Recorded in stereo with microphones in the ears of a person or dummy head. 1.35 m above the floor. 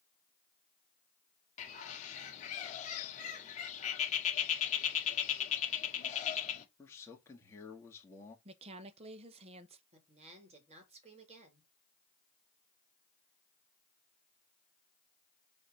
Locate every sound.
1.6 s a bird: 40° left (ahead or behind), 1.9 m
6.8 s a man speaking: 20° left (ahead or behind), 2.5 m
8.4 s a woman speaking: 30° right (ahead or behind), 1.1 m
9.9 s a woman speaking: 30° right (ahead or behind), 3 m